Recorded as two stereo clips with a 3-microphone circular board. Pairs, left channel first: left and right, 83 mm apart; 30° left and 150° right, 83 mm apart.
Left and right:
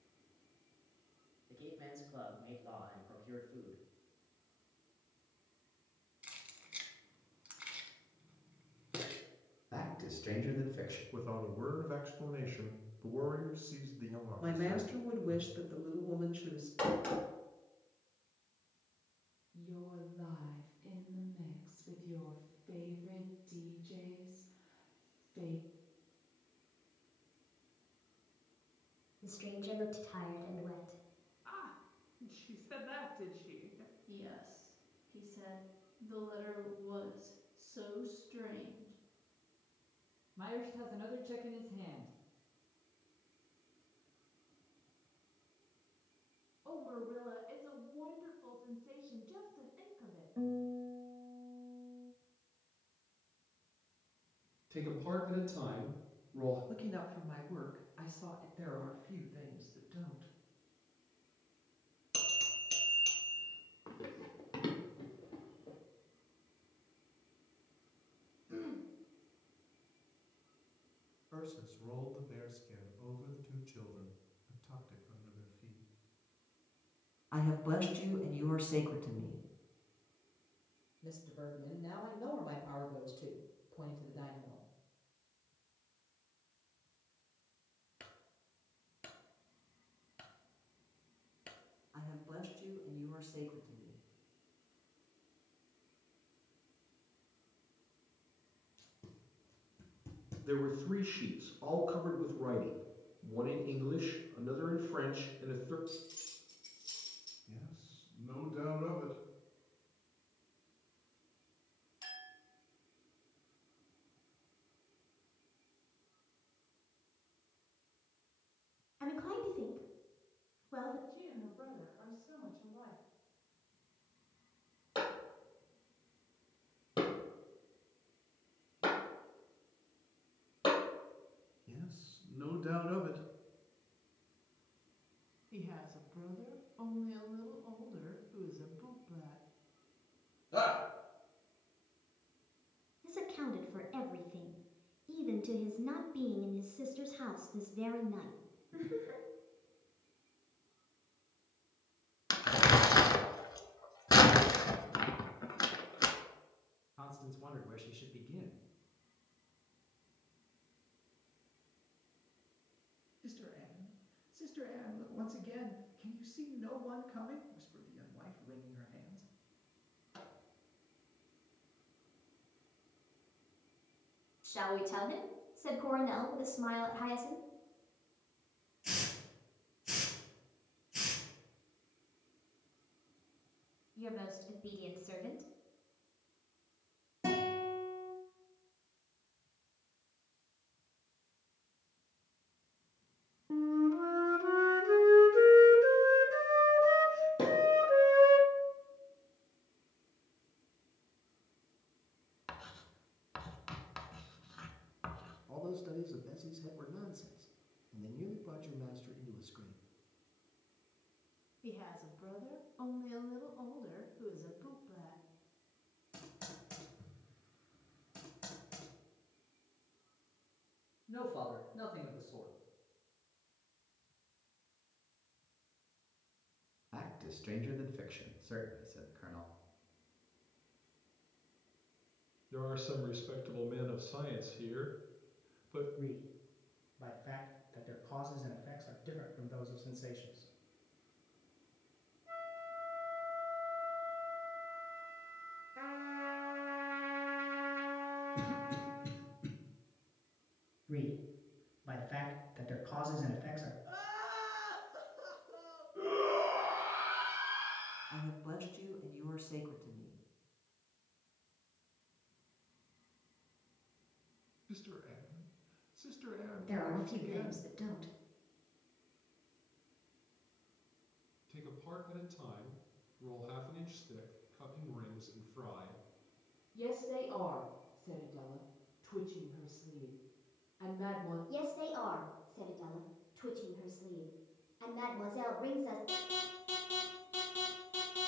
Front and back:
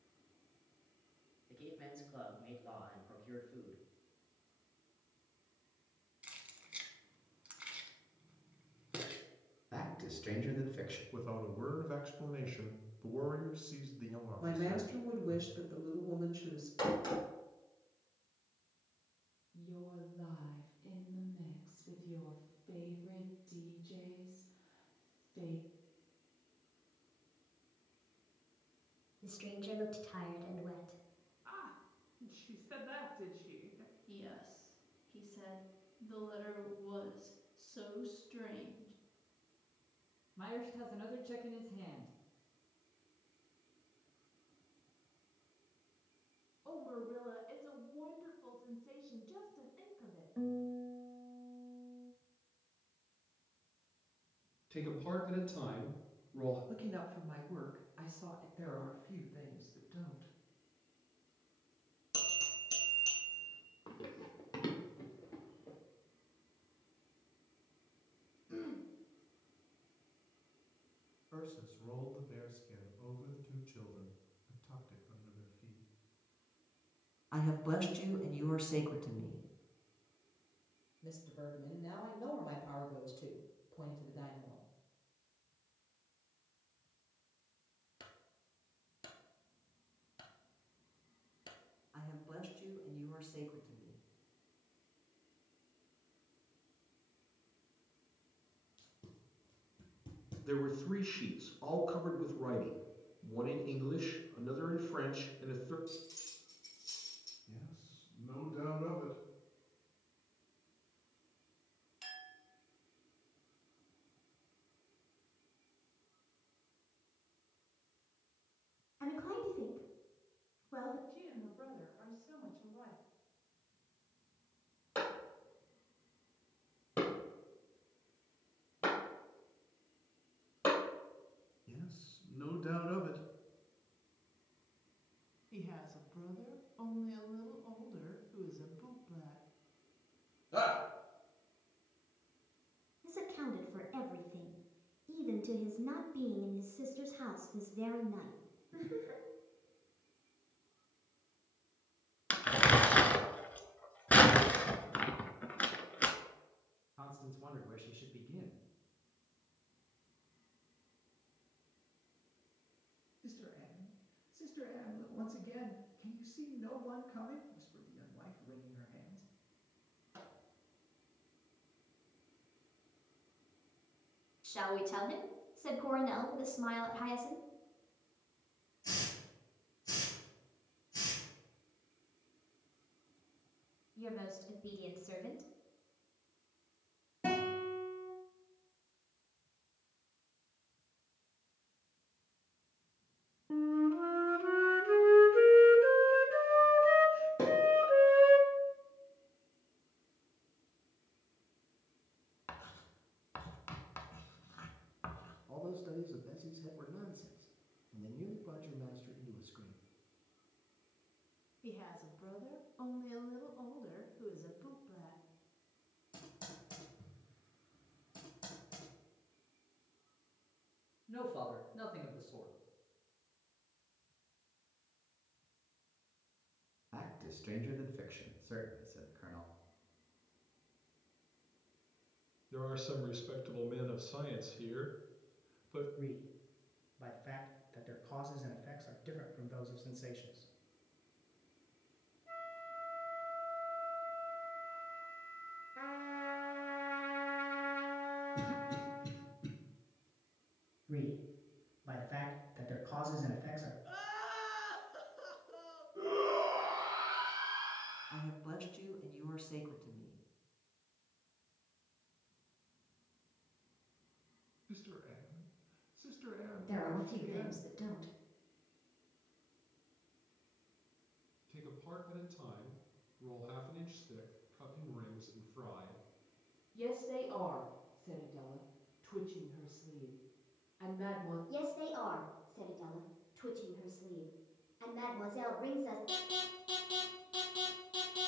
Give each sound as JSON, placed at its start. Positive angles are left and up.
{"t": 1.5, "sound": "a man speaking", "azimuth_deg": -50, "distance_m": 2.5}
{"t": 6.2, "sound": "keys jangling", "azimuth_deg": -120, "distance_m": 0.7}
{"t": 9.7, "sound": "a man speaking", "azimuth_deg": 110, "distance_m": 2.5}
{"t": 11.1, "sound": "a man speaking", "azimuth_deg": -90, "distance_m": 1.1}
{"t": 14.4, "sound": "a woman speaking", "azimuth_deg": -160, "distance_m": 2.0}
{"t": 16.8, "sound": "a crack", "azimuth_deg": 25, "distance_m": 3.0}
{"t": 19.5, "sound": "a woman speaking", "azimuth_deg": 20, "distance_m": 2.0}
{"t": 29.2, "sound": "a woman speaking", "azimuth_deg": 110, "distance_m": 1.6}
{"t": 31.4, "sound": "a woman speaking", "azimuth_deg": 160, "distance_m": 1.7}
{"t": 34.1, "sound": "a woman speaking", "azimuth_deg": -55, "distance_m": 1.8}
{"t": 40.4, "sound": "a man speaking", "azimuth_deg": -45, "distance_m": 1.6}
{"t": 46.6, "sound": "a woman speaking", "azimuth_deg": -40, "distance_m": 1.2}
{"t": 50.4, "sound": "a guitar", "azimuth_deg": -65, "distance_m": 1.3}
{"t": 54.7, "sound": "a man speaking", "azimuth_deg": -45, "distance_m": 2.5}
{"t": 56.7, "sound": "a woman speaking", "azimuth_deg": 155, "distance_m": 1.6}
{"t": 58.6, "sound": "a woman speaking", "azimuth_deg": -25, "distance_m": 1.8}
{"t": 62.1, "sound": "a bell", "azimuth_deg": 10, "distance_m": 2.0}
{"t": 63.9, "sound": "running footsteps", "azimuth_deg": 45, "distance_m": 1.6}
{"t": 68.5, "sound": "throat clearing", "azimuth_deg": -40, "distance_m": 1.6}
{"t": 71.3, "sound": "a man speaking", "azimuth_deg": 5, "distance_m": 1.4}
{"t": 77.3, "sound": "a woman speaking", "azimuth_deg": 90, "distance_m": 1.2}
{"t": 81.0, "sound": "a woman speaking", "azimuth_deg": 65, "distance_m": 2.5}
{"t": 88.0, "sound": "a clunk", "azimuth_deg": 20, "distance_m": 0.9}
{"t": 91.9, "sound": "a woman speaking", "azimuth_deg": -80, "distance_m": 1.9}
{"t": 98.8, "sound": "tape being pulled", "azimuth_deg": 35, "distance_m": 1.7}
{"t": 100.5, "sound": "a man speaking", "azimuth_deg": -50, "distance_m": 1.4}
{"t": 105.9, "sound": "keys jangling", "azimuth_deg": 70, "distance_m": 2.5}
{"t": 107.5, "sound": "a man speaking", "azimuth_deg": -10, "distance_m": 2.5}
{"t": 112.0, "sound": "a clink", "azimuth_deg": 115, "distance_m": 2.0}
{"t": 119.0, "sound": "a woman speaking", "azimuth_deg": 30, "distance_m": 1.5}
{"t": 121.1, "sound": "a woman speaking", "azimuth_deg": 95, "distance_m": 3.0}
{"t": 125.0, "sound": "a clap", "azimuth_deg": 90, "distance_m": 3.0}
{"t": 131.7, "sound": "a man speaking", "azimuth_deg": -35, "distance_m": 1.2}
{"t": 135.5, "sound": "a woman speaking", "azimuth_deg": -50, "distance_m": 1.0}
{"t": 140.5, "sound": "a shout", "azimuth_deg": 65, "distance_m": 3.0}
{"t": 143.0, "sound": "a woman speaking", "azimuth_deg": -150, "distance_m": 1.2}
{"t": 148.7, "sound": "laughter", "azimuth_deg": -130, "distance_m": 1.7}
{"t": 152.3, "sound": "crumpling", "azimuth_deg": 95, "distance_m": 0.5}
{"t": 157.0, "sound": "a man speaking", "azimuth_deg": -175, "distance_m": 1.2}
{"t": 163.2, "sound": "a man speaking", "azimuth_deg": 0, "distance_m": 2.5}
{"t": 170.1, "sound": "a microwave", "azimuth_deg": 170, "distance_m": 1.5}
{"t": 174.4, "sound": "a woman speaking", "azimuth_deg": 90, "distance_m": 1.4}
{"t": 178.8, "sound": "a hiss", "azimuth_deg": -5, "distance_m": 2.0}
{"t": 184.0, "sound": "a woman speaking", "azimuth_deg": 50, "distance_m": 1.3}
{"t": 187.2, "sound": "a guitar", "azimuth_deg": -40, "distance_m": 2.0}
{"t": 193.5, "sound": "a flute", "azimuth_deg": -95, "distance_m": 0.7}
{"t": 197.4, "sound": "a pop", "azimuth_deg": 80, "distance_m": 3.0}
{"t": 202.5, "sound": "writing", "azimuth_deg": 15, "distance_m": 0.6}
{"t": 205.5, "sound": "a man speaking", "azimuth_deg": -155, "distance_m": 1.0}
{"t": 211.6, "sound": "a woman speaking", "azimuth_deg": 60, "distance_m": 1.2}
{"t": 216.1, "sound": "typing on a keyboard", "azimuth_deg": 15, "distance_m": 2.5}
{"t": 221.1, "sound": "a man speaking", "azimuth_deg": 100, "distance_m": 1.9}
{"t": 226.9, "sound": "a man speaking", "azimuth_deg": -150, "distance_m": 1.3}
{"t": 232.5, "sound": "a man speaking", "azimuth_deg": -90, "distance_m": 1.0}
{"t": 236.0, "sound": "a man speaking", "azimuth_deg": 115, "distance_m": 2.5}
{"t": 242.3, "sound": "a flute", "azimuth_deg": -40, "distance_m": 1.1}
{"t": 245.8, "sound": "a trumpet", "azimuth_deg": -35, "distance_m": 0.8}
{"t": 248.3, "sound": "a cough", "azimuth_deg": 40, "distance_m": 2.5}
{"t": 250.9, "sound": "a man speaking", "azimuth_deg": 165, "distance_m": 2.5}
{"t": 253.8, "sound": "crying", "azimuth_deg": -60, "distance_m": 0.9}
{"t": 255.9, "sound": "a shout", "azimuth_deg": -140, "distance_m": 1.7}
{"t": 258.1, "sound": "a woman speaking", "azimuth_deg": 90, "distance_m": 1.2}
{"t": 264.7, "sound": "a man speaking", "azimuth_deg": -155, "distance_m": 1.1}
{"t": 266.7, "sound": "a woman speaking", "azimuth_deg": 10, "distance_m": 2.5}
{"t": 271.5, "sound": "a man speaking", "azimuth_deg": -175, "distance_m": 1.2}
{"t": 276.8, "sound": "a woman speaking", "azimuth_deg": 95, "distance_m": 1.7}
{"t": 281.5, "sound": "a woman speaking", "azimuth_deg": 70, "distance_m": 2.5}
{"t": 286.1, "sound": "an alarm", "azimuth_deg": 25, "distance_m": 3.0}